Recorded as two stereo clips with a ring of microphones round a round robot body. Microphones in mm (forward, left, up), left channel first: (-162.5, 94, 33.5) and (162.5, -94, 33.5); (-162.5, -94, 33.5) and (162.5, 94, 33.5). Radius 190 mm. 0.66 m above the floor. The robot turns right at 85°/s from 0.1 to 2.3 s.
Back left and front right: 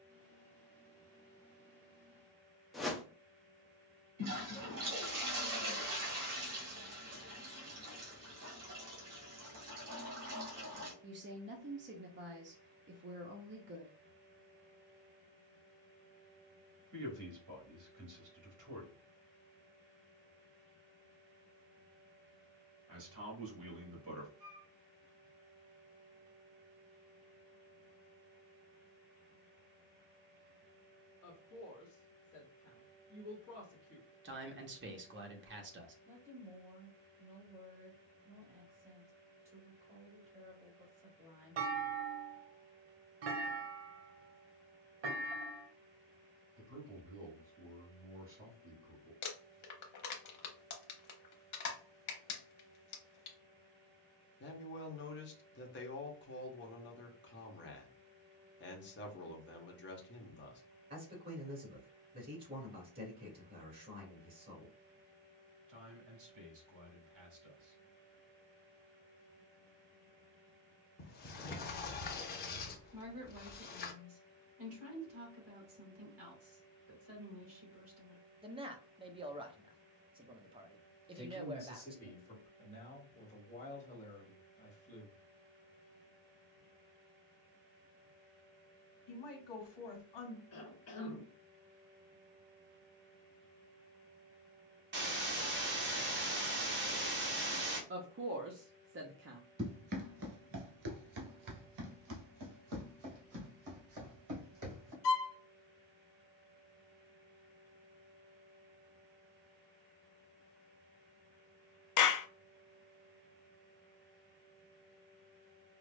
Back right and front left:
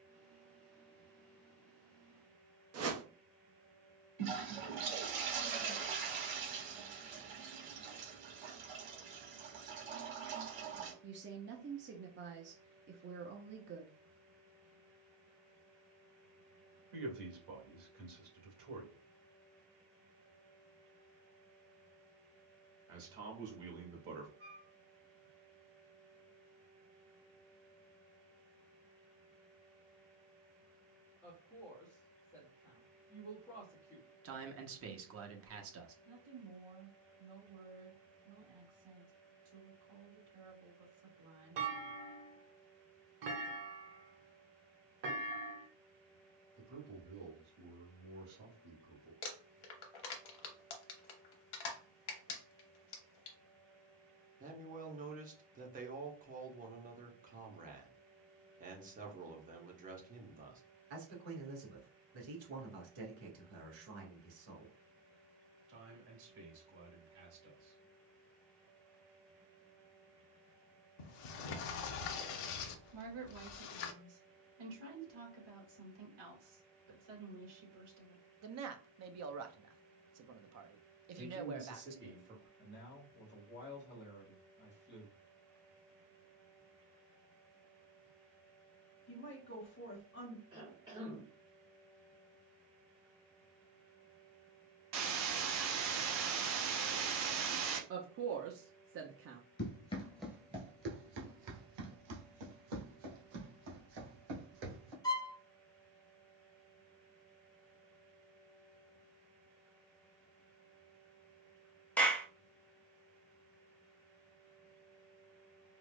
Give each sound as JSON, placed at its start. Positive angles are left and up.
{"t": 2.7, "sound": "a whoosh", "azimuth_deg": 60, "distance_m": 0.7}
{"t": 4.2, "sound": "a toilet flushing", "azimuth_deg": 15, "distance_m": 1.8}
{"t": 11.0, "sound": "a woman speaking", "azimuth_deg": 0, "distance_m": 0.6}
{"t": 16.9, "sound": "a man speaking", "azimuth_deg": 5, "distance_m": 1.7}
{"t": 22.9, "sound": "a man speaking", "azimuth_deg": 0, "distance_m": 1.3}
{"t": 24.4, "sound": "a flute", "azimuth_deg": -10, "distance_m": 1.9}
{"t": 31.2, "sound": "a woman speaking", "azimuth_deg": 125, "distance_m": 1.3}
{"t": 34.2, "sound": "a man speaking", "azimuth_deg": 10, "distance_m": 0.8}
{"t": 36.0, "sound": "a woman speaking", "azimuth_deg": 40, "distance_m": 2.0}
{"t": 41.6, "sound": "a clunk", "azimuth_deg": -10, "distance_m": 1.1}
{"t": 46.6, "sound": "a man speaking", "azimuth_deg": 0, "distance_m": 1.8}
{"t": 49.2, "sound": "crumpling", "azimuth_deg": -170, "distance_m": 0.7}
{"t": 54.4, "sound": "a man speaking", "azimuth_deg": 95, "distance_m": 0.9}
{"t": 60.9, "sound": "a man speaking", "azimuth_deg": 35, "distance_m": 2.5}
{"t": 65.7, "sound": "a man speaking", "azimuth_deg": 10, "distance_m": 2.0}
{"t": 71.0, "sound": "a sliding door", "azimuth_deg": -145, "distance_m": 0.5}
{"t": 72.9, "sound": "a woman speaking", "azimuth_deg": 20, "distance_m": 2.5}
{"t": 78.4, "sound": "a man speaking", "azimuth_deg": 40, "distance_m": 0.6}
{"t": 81.2, "sound": "a man speaking", "azimuth_deg": 70, "distance_m": 1.3}
{"t": 82.6, "sound": "a man speaking", "azimuth_deg": -165, "distance_m": 1.2}
{"t": 89.1, "sound": "a woman speaking", "azimuth_deg": 150, "distance_m": 1.7}
{"t": 90.5, "sound": "a cough", "azimuth_deg": 105, "distance_m": 1.1}
{"t": 94.9, "sound": "a hiss", "azimuth_deg": 15, "distance_m": 1.0}
{"t": 97.9, "sound": "a woman speaking", "azimuth_deg": 5, "distance_m": 0.6}
{"t": 99.6, "sound": "running footsteps", "azimuth_deg": -100, "distance_m": 0.8}
{"t": 105.0, "sound": "a violin", "azimuth_deg": 135, "distance_m": 0.7}
{"t": 112.0, "sound": "a clap", "azimuth_deg": 125, "distance_m": 0.5}